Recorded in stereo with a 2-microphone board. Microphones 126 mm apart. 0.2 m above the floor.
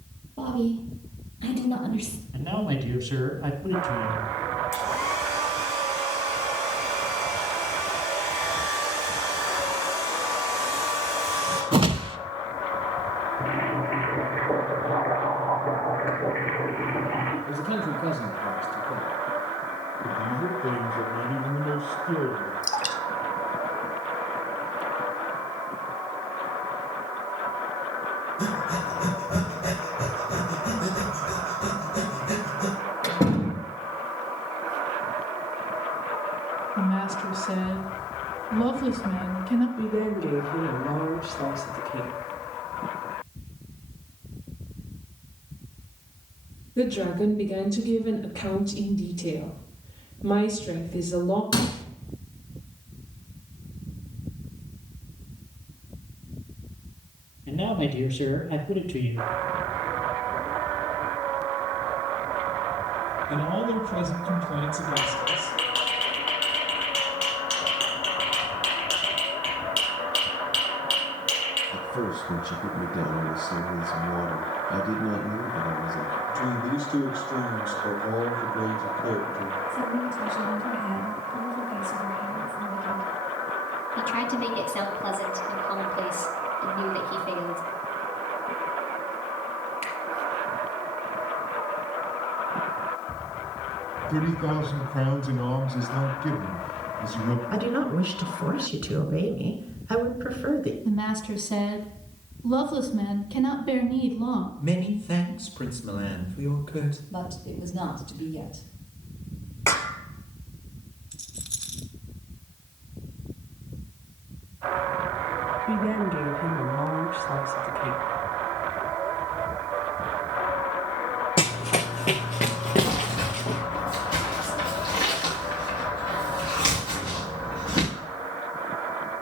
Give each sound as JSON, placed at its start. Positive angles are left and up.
{"t": 0.4, "sound": "a woman speaking", "side_deg": 45, "distance_m": 4.0}
{"t": 2.3, "sound": "a man speaking", "side_deg": -30, "distance_m": 1.8}
{"t": 4.7, "sound": "a hair dryer", "side_deg": 25, "distance_m": 5.5}
{"t": 11.7, "sound": "a whoosh", "side_deg": -45, "distance_m": 0.6}
{"t": 13.4, "sound": "boiling", "side_deg": 20, "distance_m": 3.5}
{"t": 17.5, "sound": "a man speaking", "side_deg": 55, "distance_m": 2.5}
{"t": 20.0, "sound": "a man speaking", "side_deg": 35, "distance_m": 1.9}
{"t": 22.6, "sound": "dripping", "side_deg": 80, "distance_m": 0.7}
{"t": 28.4, "sound": "breathing", "side_deg": 50, "distance_m": 2.0}
{"t": 33.0, "sound": "a door slam", "side_deg": 25, "distance_m": 2.5}
{"t": 36.8, "sound": "a woman speaking", "side_deg": 5, "distance_m": 1.3}
{"t": 39.8, "sound": "a woman speaking", "side_deg": 30, "distance_m": 3.0}
{"t": 46.8, "sound": "a woman speaking", "side_deg": 30, "distance_m": 3.5}
{"t": 51.5, "sound": "a gunshot", "side_deg": 40, "distance_m": 0.7}
{"t": 57.5, "sound": "a man speaking", "side_deg": 65, "distance_m": 3.0}
{"t": 63.3, "sound": "a man speaking", "side_deg": 50, "distance_m": 3.5}
{"t": 65.0, "sound": "a clap", "side_deg": 10, "distance_m": 5.5}
{"t": 71.7, "sound": "a man speaking", "side_deg": 40, "distance_m": 1.3}
{"t": 76.3, "sound": "a man speaking", "side_deg": 35, "distance_m": 5.0}
{"t": 79.7, "sound": "a woman speaking", "side_deg": 15, "distance_m": 4.5}
{"t": 84.0, "sound": "a woman speaking", "side_deg": 15, "distance_m": 2.0}
{"t": 89.8, "sound": "a finger snap", "side_deg": 55, "distance_m": 3.0}
{"t": 94.1, "sound": "a man speaking", "side_deg": 10, "distance_m": 1.5}
{"t": 97.5, "sound": "a woman speaking", "side_deg": -10, "distance_m": 1.8}
{"t": 100.8, "sound": "a woman speaking", "side_deg": 40, "distance_m": 2.0}
{"t": 104.6, "sound": "a man speaking", "side_deg": 45, "distance_m": 2.5}
{"t": 107.1, "sound": "a woman speaking", "side_deg": 45, "distance_m": 4.5}
{"t": 109.7, "sound": "a clap", "side_deg": 25, "distance_m": 1.2}
{"t": 111.1, "sound": "a rattle", "side_deg": 5, "distance_m": 1.2}
{"t": 115.7, "sound": "a woman speaking", "side_deg": 15, "distance_m": 1.0}
{"t": 121.4, "sound": "running footsteps", "side_deg": 45, "distance_m": 0.6}
{"t": 122.8, "sound": "crumpling", "side_deg": 35, "distance_m": 5.0}